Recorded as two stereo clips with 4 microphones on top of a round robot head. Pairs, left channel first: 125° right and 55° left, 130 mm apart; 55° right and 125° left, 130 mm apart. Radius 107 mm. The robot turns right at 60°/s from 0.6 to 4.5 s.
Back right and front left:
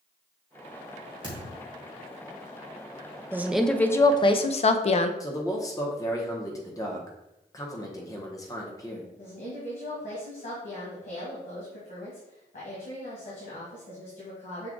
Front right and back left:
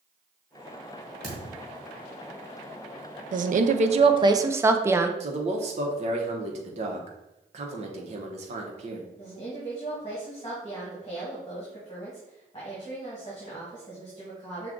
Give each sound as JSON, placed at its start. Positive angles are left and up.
{"t": 1.2, "sound": "a thud", "azimuth_deg": 95, "distance_m": 1.1}
{"t": 3.3, "sound": "a woman speaking", "azimuth_deg": 125, "distance_m": 0.5}
{"t": 5.2, "sound": "a man speaking", "azimuth_deg": 170, "distance_m": 0.8}
{"t": 9.2, "sound": "a woman speaking", "azimuth_deg": -110, "distance_m": 1.7}